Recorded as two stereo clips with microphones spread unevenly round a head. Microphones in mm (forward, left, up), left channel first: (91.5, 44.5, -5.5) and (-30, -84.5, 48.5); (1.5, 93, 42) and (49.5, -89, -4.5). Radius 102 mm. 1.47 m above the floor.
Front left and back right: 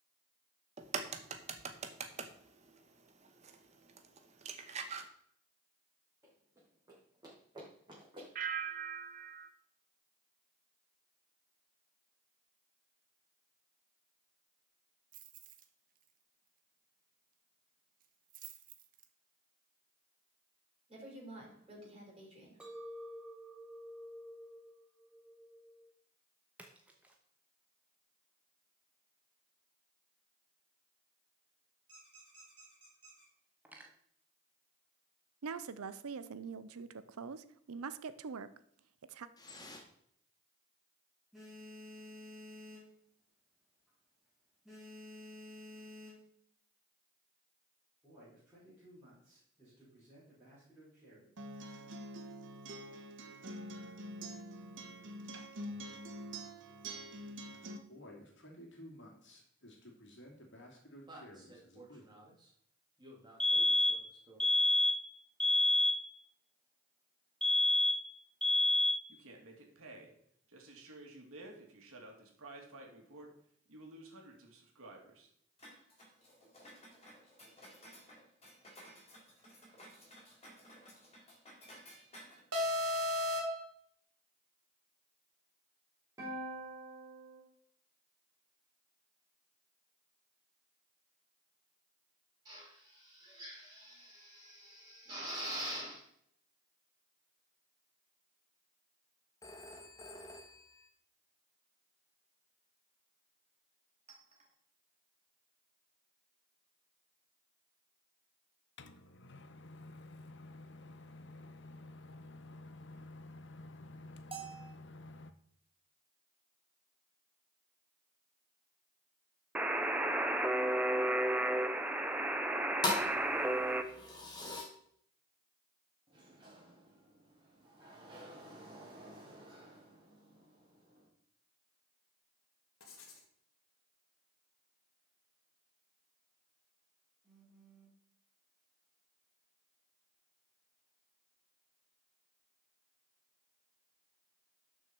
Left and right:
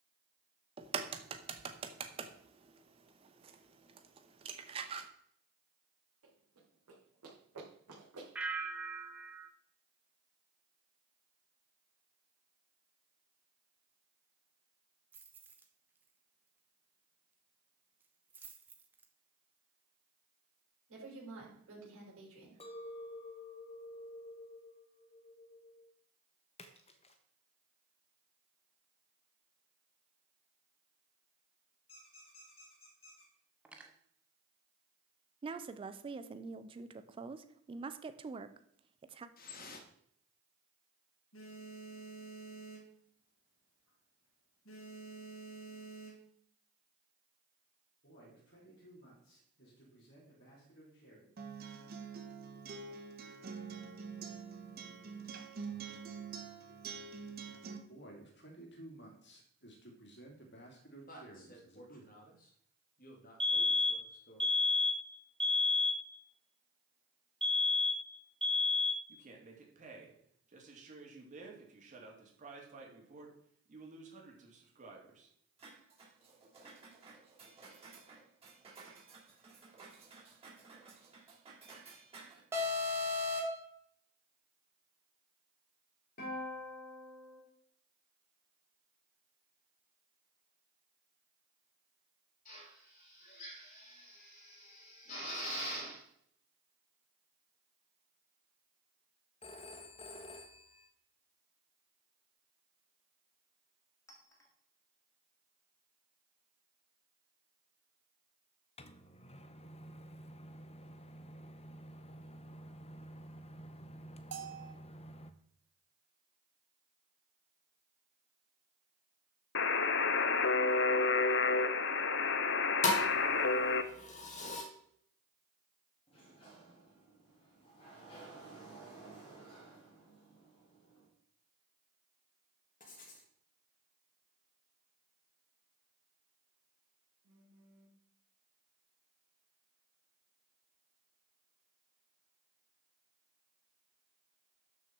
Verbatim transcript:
Never you mind, wrote the hand of Adrian. Now, said Leslie as the meal drew to a close, we must get to work. It's ha- Boy of twenty-two months is to present a basket of cherries. Boy of twenty-two months is to present a basket of but, cherries. Said Fortunatus, you have not told us what the story. You can't make it pay. Just as sure as you live, if you shut out this prize fight report, you will lose hundreds of subscribers.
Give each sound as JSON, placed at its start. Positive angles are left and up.
{"t": 0.8, "sound": "a crack", "azimuth_deg": -145, "distance_m": 0.8}
{"t": 6.2, "sound": "running footsteps", "azimuth_deg": -65, "distance_m": 5.0}
{"t": 8.3, "sound": "a bell", "azimuth_deg": -165, "distance_m": 0.5}
{"t": 15.1, "sound": "keys jangling", "azimuth_deg": -165, "distance_m": 0.8}
{"t": 20.9, "sound": "a woman speaking", "azimuth_deg": -75, "distance_m": 6.5}
{"t": 22.6, "sound": "a clink", "azimuth_deg": 150, "distance_m": 1.1}
{"t": 26.6, "sound": "a splash", "azimuth_deg": 155, "distance_m": 0.9}
{"t": 31.9, "sound": "a squeak", "azimuth_deg": 165, "distance_m": 5.5}
{"t": 33.6, "sound": "cutlery clinking", "azimuth_deg": 180, "distance_m": 0.9}
{"t": 35.4, "sound": "a woman speaking", "azimuth_deg": -135, "distance_m": 0.7}
{"t": 39.4, "sound": "dripping", "azimuth_deg": 125, "distance_m": 1.3}
{"t": 41.3, "sound": "a phone buzzing", "azimuth_deg": 135, "distance_m": 2.5}
{"t": 48.0, "sound": "a man speaking", "azimuth_deg": 145, "distance_m": 5.5}
{"t": 51.4, "sound": "a guitar", "azimuth_deg": -125, "distance_m": 1.2}
{"t": 57.9, "sound": "a man speaking", "azimuth_deg": 80, "distance_m": 3.0}
{"t": 61.1, "sound": "a man speaking", "azimuth_deg": 155, "distance_m": 3.0}
{"t": 63.4, "sound": "a fire alarm", "azimuth_deg": -5, "distance_m": 1.2}
{"t": 69.1, "sound": "a man speaking", "azimuth_deg": -130, "distance_m": 3.0}
{"t": 75.6, "sound": "dishes clattering", "azimuth_deg": -10, "distance_m": 4.0}
{"t": 82.5, "sound": "an alarm", "azimuth_deg": -155, "distance_m": 2.5}
{"t": 86.2, "sound": "a guitar", "azimuth_deg": 150, "distance_m": 4.0}
{"t": 92.5, "sound": "a drill", "azimuth_deg": 155, "distance_m": 6.0}
{"t": 99.4, "sound": "a phone ringing", "azimuth_deg": 135, "distance_m": 0.9}
{"t": 104.1, "sound": "a clink", "azimuth_deg": 175, "distance_m": 1.8}
{"t": 108.8, "sound": "a microwave", "azimuth_deg": 80, "distance_m": 0.6}
{"t": 114.3, "sound": "a bell", "azimuth_deg": -80, "distance_m": 1.6}
{"t": 119.5, "sound": "a buzzer", "azimuth_deg": 145, "distance_m": 0.5}
{"t": 122.8, "sound": "a thud", "azimuth_deg": 125, "distance_m": 1.6}
{"t": 126.1, "sound": "a sliding door", "azimuth_deg": 165, "distance_m": 3.5}
{"t": 132.8, "sound": "writing", "azimuth_deg": 60, "distance_m": 2.0}
{"t": 137.2, "sound": "a phone buzzing", "azimuth_deg": -45, "distance_m": 2.0}